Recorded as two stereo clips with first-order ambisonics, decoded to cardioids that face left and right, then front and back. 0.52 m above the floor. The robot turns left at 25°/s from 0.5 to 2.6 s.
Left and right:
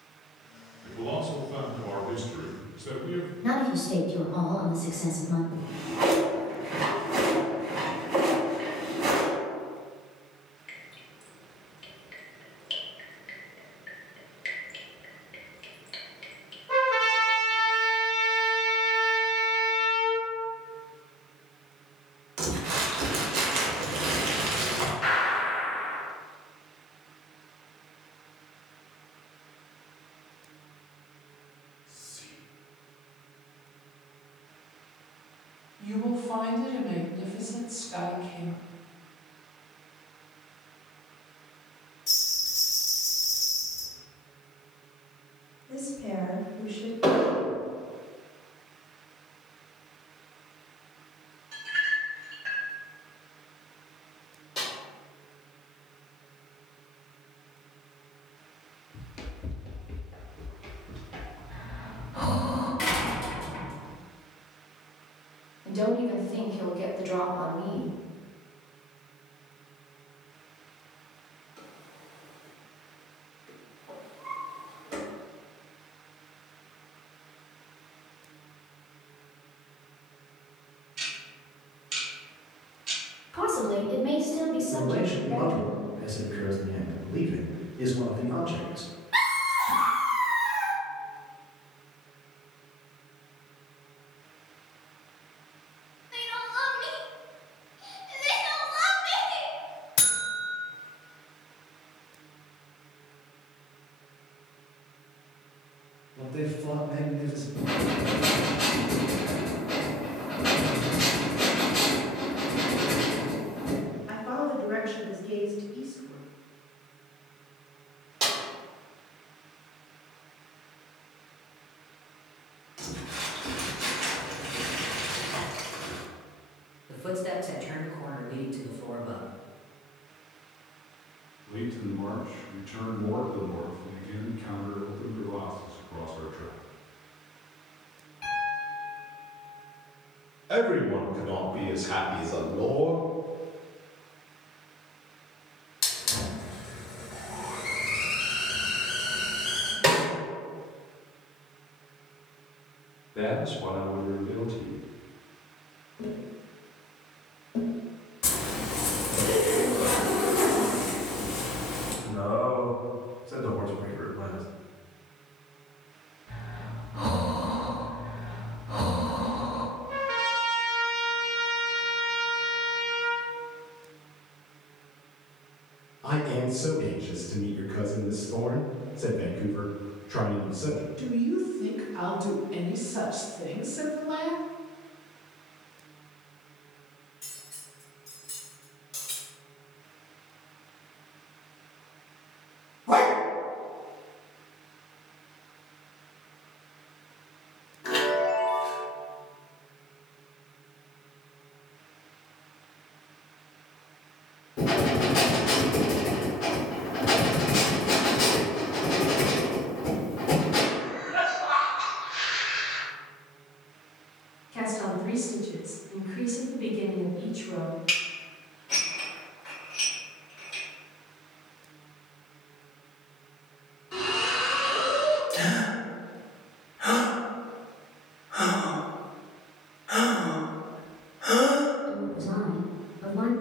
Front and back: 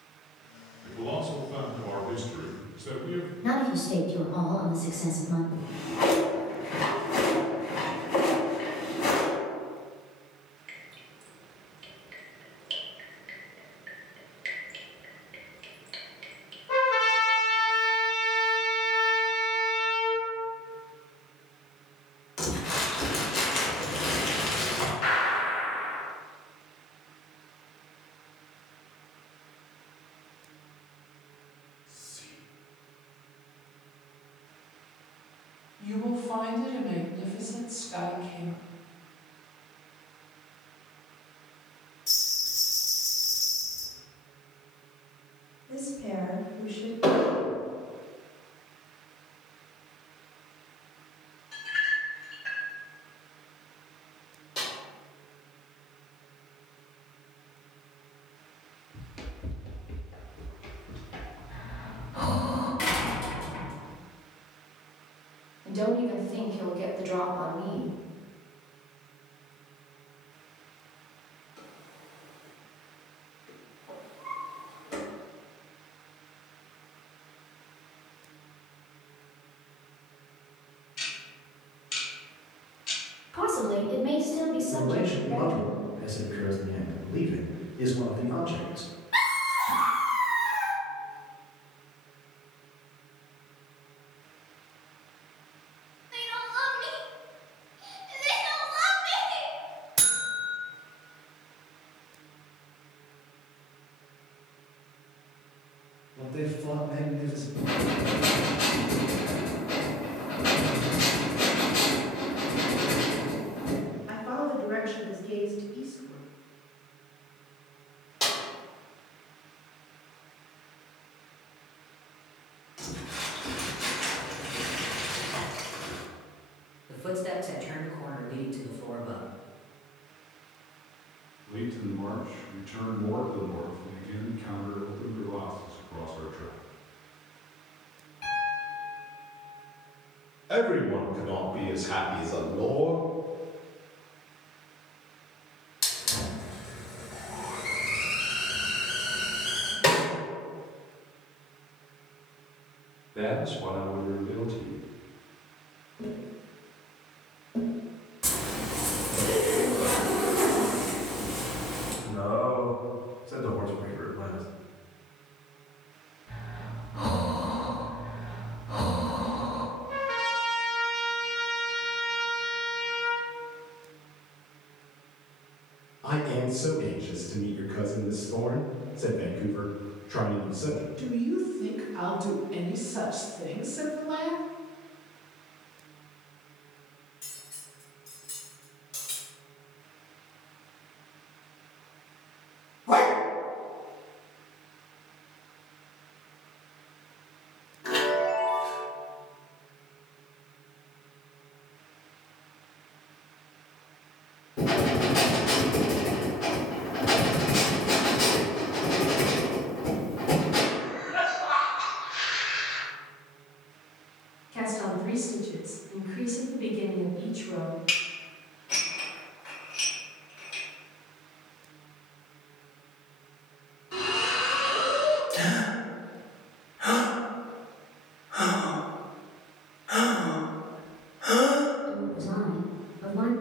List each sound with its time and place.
0.8 s a man speaking: 105° right, 0.7 m; by 3.3 s 150° right, 0.7 m
3.4 s a woman speaking: 25° left, 1.8 m
5.5 s a drawer: 35° right, 0.8 m
10.7 s dripping: 150° left, 0.5 m
16.7 s a trumpet: 10° right, 1.7 m
22.4 s crumpling: 60° right, 0.6 m
25.0 s a gunshot: 15° left, 0.8 m
31.9 s whispering: 20° left, 1.6 m
35.8 s a woman speaking: 30° right, 1.8 m
42.1 s a bell: 45° left, 1.2 m
45.7 s a woman speaking: 35° left, 1.9 m
47.0 s an explosion: 30° right, 1.2 m
51.5 s a clink: 85° right, 1.0 m
54.6 s a snare drum: 25° left, 1.4 m
58.9 s running footsteps: 90° left, 0.6 m; by 62.4 s 35° right, 1.6 m
61.5 s breathing: 30° right, 1.8 m
62.8 s a door slam: 30° left, 1.0 m
65.7 s a woman speaking: 160° left, 0.7 m
71.6 s a drawer: 60° right, 1.2 m
81.0 s ticking: 40° right, 0.5 m
83.3 s a woman speaking: 175° right, 0.9 m
84.7 s a man speaking: 10° right, 0.9 m
89.1 s laughter: 20° right, 2.0 m
96.1 s crying: 155° left, 0.6 m
100.0 s a buzzer: 115° left, 0.8 m
106.2 s a man speaking: 150° right, 0.6 m
107.5 s breathing: straight ahead, 0.8 m
114.1 s a woman speaking: 15° left, 1.7 m
118.2 s a snare drum: 60° right, 1.2 m
122.8 s crumpling: 70° right, 0.8 m
126.9 s a man speaking: 140° right, 0.6 m
131.5 s a man speaking: 160° right, 1.1 m
138.2 s a piano: 40° left, 0.8 m
140.5 s a man speaking: 110° right, 0.8 m
145.8 s a hiss: 45° left, 0.6 m
149.8 s a snare drum: 30° right, 1.9 m
153.2 s a man speaking: 110° left, 0.8 m
156.0 s tapping: 80° left, 0.6 m
158.2 s a zipper: 95° left, 0.7 m
162.0 s a man speaking: 15° right, 1.9 m
166.3 s breathing: 70° right, 1.1 m
169.9 s a trumpet: 95° right, 1.0 m
176.0 s a man speaking: 40° left, 1.8 m
181.0 s a woman speaking: 120° right, 0.9 m
187.2 s cutlery clinking: 20° left, 1.5 m
192.9 s a dog barking: 20° right, 1.6 m
197.8 s a chime: 55° left, 1.2 m
204.6 s breathing: 55° left, 0.8 m
210.7 s a cough: 45° right, 1.0 m
214.5 s a woman speaking: 35° left, 1.6 m
217.9 s dishes clattering: 10° left, 1.2 m
223.9 s a splash: 35° left, 1.4 m
225.3 s a gasp: 40° left, 0.9 m
231.9 s a woman speaking: 35° left, 1.8 m